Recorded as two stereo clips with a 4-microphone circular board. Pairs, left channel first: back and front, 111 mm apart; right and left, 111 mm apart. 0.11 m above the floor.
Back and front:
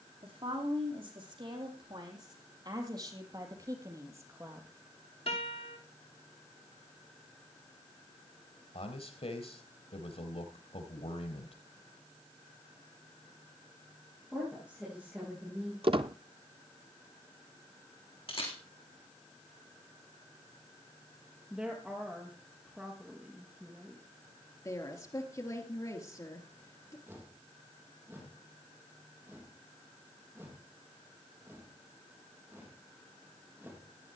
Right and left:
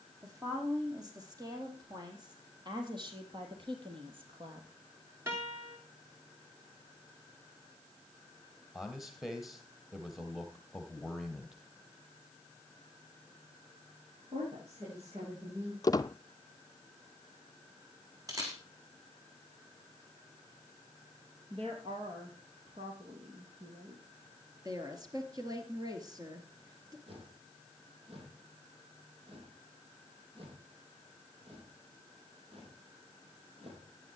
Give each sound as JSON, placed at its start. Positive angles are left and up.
{"t": 0.2, "sound": "a woman speaking", "azimuth_deg": 35, "distance_m": 5.0}
{"t": 5.3, "sound": "a guitar", "azimuth_deg": 155, "distance_m": 3.0}
{"t": 8.7, "sound": "a man speaking", "azimuth_deg": 180, "distance_m": 2.5}
{"t": 14.3, "sound": "a woman speaking", "azimuth_deg": 75, "distance_m": 7.5}
{"t": 15.8, "sound": "a squeak", "azimuth_deg": -35, "distance_m": 0.5}
{"t": 18.3, "sound": "a camera shutter", "azimuth_deg": 150, "distance_m": 3.5}
{"t": 21.5, "sound": "a woman speaking", "azimuth_deg": 80, "distance_m": 3.5}
{"t": 24.6, "sound": "a woman speaking", "azimuth_deg": 130, "distance_m": 2.5}
{"t": 27.1, "sound": "a whoosh", "azimuth_deg": 65, "distance_m": 4.5}